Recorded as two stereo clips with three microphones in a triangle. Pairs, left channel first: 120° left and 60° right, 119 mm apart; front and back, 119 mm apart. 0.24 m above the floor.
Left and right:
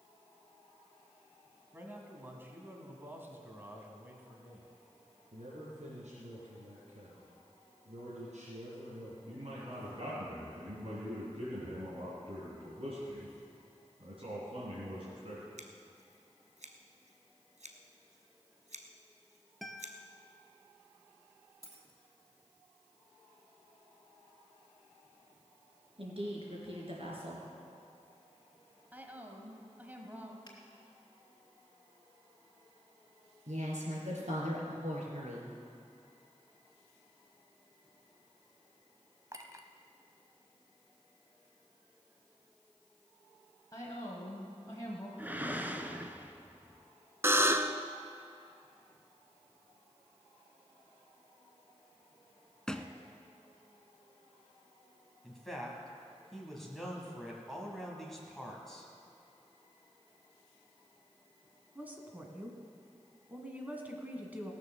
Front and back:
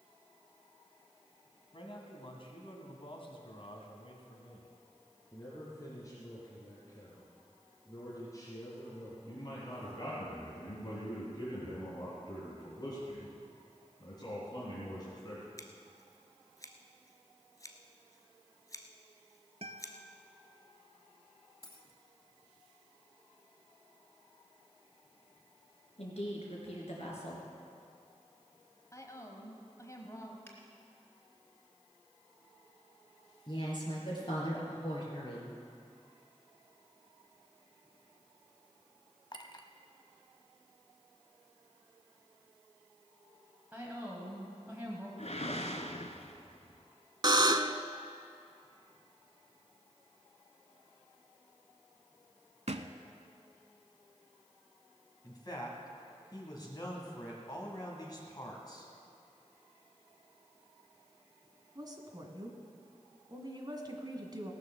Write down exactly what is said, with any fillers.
Right after lunch, you go to the boss's garage and wait for me. He never finished milking that cow, nor did she ever milk. He might not have gotten anything, but he would have given him a lot of dirty publicity. That's all Fleming was expecting. Indeed, repeated the vassal. I own, I am wrong. Yes, my good father abhorred hurry. I own, I am wrong. In fact, he was known for it all around these parts. We'll support you. Only you must agree to do a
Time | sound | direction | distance
1.7 | a man speaking | 5° left | 1.9 m
5.3 | a man speaking | 65° right | 3.5 m
9.3 | a man speaking | 45° right | 2.5 m
15.6 | scissors | 60° right | 1.2 m
19.6 | a guitar | 150° right | 0.9 m
21.6 | a dropped coin | 60° left | 3 m
26.0 | a woman speaking | 25° right | 3.5 m
28.9 | a woman speaking | 5° right | 1.4 m
30.5 | a finger snap | 70° left | 3 m
33.5 | a woman speaking | 50° right | 3.5 m
39.3 | a clink | 10° right | 0.8 m
43.7 | a woman speaking | 115° left | 1.7 m
45.2 | a whoosh | 15° left | 0.9 m
47.2 | a buzzer | 125° right | 0.5 m
52.7 | a thud | 155° right | 0.7 m
55.2 | a man speaking | 35° left | 1.8 m
61.8 | a woman speaking | 135° right | 1.8 m